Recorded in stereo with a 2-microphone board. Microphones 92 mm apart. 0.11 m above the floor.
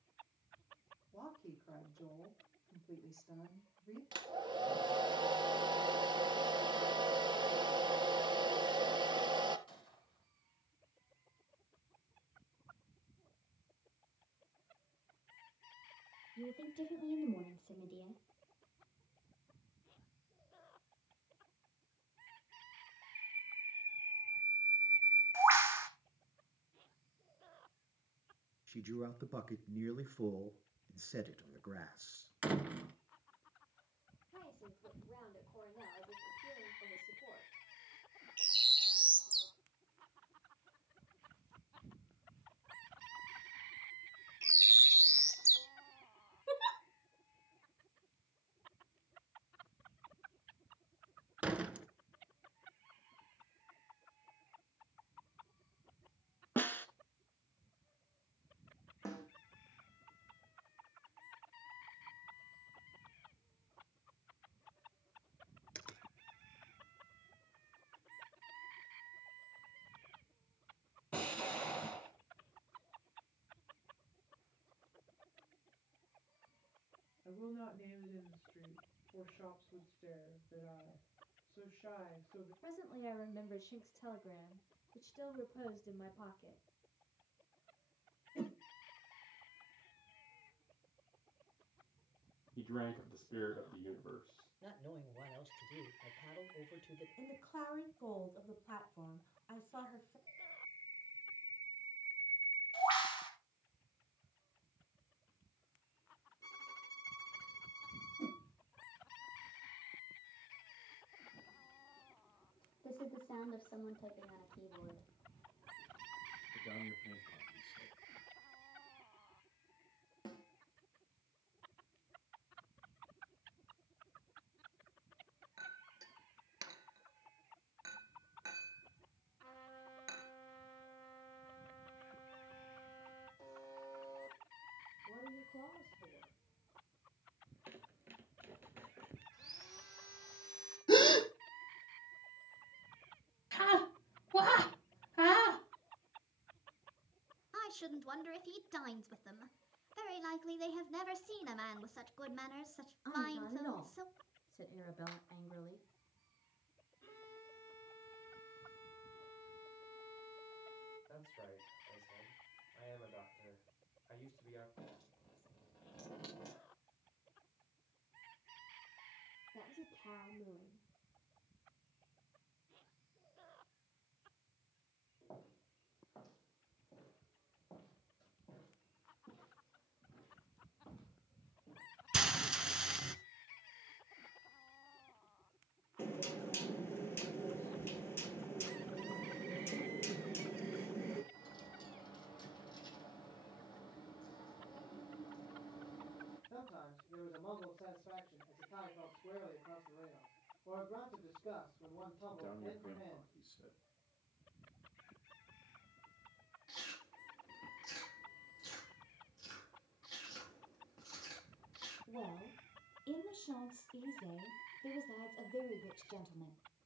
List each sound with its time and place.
1.1 s a woman speaking: 40° left (ahead or behind), 6.5 m
4.1 s a hair dryer: 60° right (ahead or behind), 1.3 m
9.7 s a gunshot: 65° left (ahead or behind), 4.5 m
16.4 s a woman speaking: 65° left (ahead or behind), 3 m
23.1 s a bird: 25° right (ahead or behind), 1.2 m
28.7 s a man speaking: 30° right (ahead or behind), 1.3 m
32.4 s a door slam: 15° right (ahead or behind), 1.4 m
34.3 s a woman speaking: 60° left (ahead or behind), 7.5 m
38.4 s a bird: 70° right (ahead or behind), 0.8 m
44.4 s a bird: 30° right (ahead or behind), 0.6 m
46.5 s a giggle: 10° left (ahead or behind), 1.6 m
51.4 s a door slam: 15° right (ahead or behind), 0.9 m
56.6 s a snare drum: 25° left (ahead or behind), 0.6 m
59.0 s a snare drum: 40° left (ahead or behind), 3.5 m
65.8 s a finger snap: 15° left (ahead or behind), 1.1 m
71.1 s an explosion: 15° left (ahead or behind), 3 m
77.2 s a woman speaking: 25° left (ahead or behind), 8 m
82.6 s a woman speaking: 40° left (ahead or behind), 3.5 m
88.3 s a whoosh: 15° left (ahead or behind), 3 m
92.6 s a man speaking: 55° left (ahead or behind), 2.5 m
94.6 s a man speaking: 5° left (ahead or behind), 2.5 m
97.2 s a woman speaking: 25° left (ahead or behind), 3.5 m
100.3 s a bird: 65° left (ahead or behind), 3 m
106.4 s a violin: 40° left (ahead or behind), 1.7 m
108.2 s a whoosh: 45° left (ahead or behind), 6 m
111.3 s typing on a keyboard: 75° left (ahead or behind), 3.5 m
116.5 s a man speaking: 70° left (ahead or behind), 3.5 m
120.2 s a snare drum: 55° left (ahead or behind), 1.5 m
125.6 s a clink: 45° right (ahead or behind), 1.1 m
129.4 s a trumpet: 45° left (ahead or behind), 9.5 m
133.4 s a buzzer: 35° left (ahead or behind), 3 m
135.1 s a woman speaking: 70° left (ahead or behind), 5 m
137.5 s a squeak: 25° right (ahead or behind), 0.7 m
139.3 s sawing: 40° left (ahead or behind), 5 m
140.9 s a gasp: 60° left (ahead or behind), 0.6 m
143.5 s a scream: 35° left (ahead or behind), 2.5 m
147.5 s a woman speaking: centre (ahead or behind), 1.2 m
153.1 s a woman speaking: 35° left (ahead or behind), 2.0 m
155.1 s a finger snap: 25° left (ahead or behind), 6 m
157.0 s a violin: 30° left (ahead or behind), 1.6 m
161.1 s a man speaking: 35° left (ahead or behind), 7.5 m
164.8 s dripping: 45° left (ahead or behind), 5.5 m
169.5 s a woman speaking: 40° left (ahead or behind), 2 m
175.2 s footsteps: 40° left (ahead or behind), 7 m; by 181.8 s 55° left (ahead or behind), 11 m
182.1 s frying: 10° right (ahead or behind), 1.0 m
186.0 s knocking: 25° left (ahead or behind), 1.6 m
191.3 s a dropped coin: 55° left (ahead or behind), 2.5 m
196.5 s a man speaking: 55° left (ahead or behind), 8 m
202.3 s a man speaking: 65° left (ahead or behind), 4.5 m
206.7 s chewing: 45° left (ahead or behind), 6.5 m
212.1 s a woman speaking: 60° left (ahead or behind), 3 m